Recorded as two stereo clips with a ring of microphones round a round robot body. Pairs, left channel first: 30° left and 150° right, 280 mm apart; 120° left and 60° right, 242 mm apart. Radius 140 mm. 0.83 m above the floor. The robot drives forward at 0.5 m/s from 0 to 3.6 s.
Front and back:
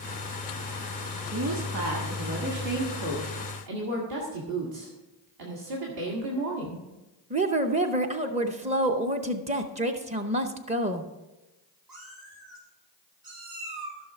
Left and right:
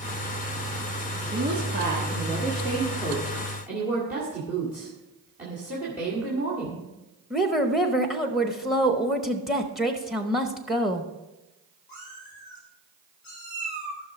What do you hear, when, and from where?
1.3 s a woman speaking: 110° right, 1.3 m; by 6.8 s 145° right, 2.0 m
7.3 s a woman speaking: 145° right, 0.7 m
11.9 s a cat meowing: 175° right, 6 m